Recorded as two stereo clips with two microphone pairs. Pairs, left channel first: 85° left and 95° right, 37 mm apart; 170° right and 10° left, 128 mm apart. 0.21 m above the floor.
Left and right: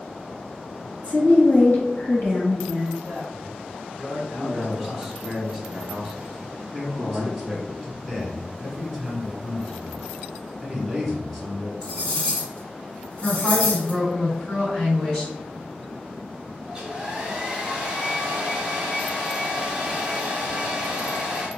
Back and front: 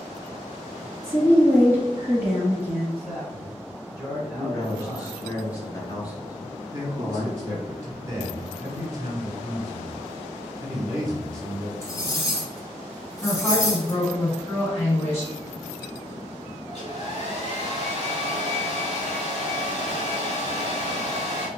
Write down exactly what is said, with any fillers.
Sydney laid her down again. How about just swearing to the house? They all sit to bed every time they come out. Any laziness on their part. Her heart is broken with cruel anguish.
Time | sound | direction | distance
1.0 | a woman speaking | 80° left | 1.6 m
3.0 | a man speaking | 105° left | 2.0 m
4.3 | a man speaking | straight behind | 1.2 m
6.7 | a man speaking | 10° left | 1.1 m
11.8 | cutlery clinking | 130° left | 1.1 m
13.2 | a woman speaking | 150° left | 1.6 m
16.7 | a hair dryer | 160° right | 1.4 m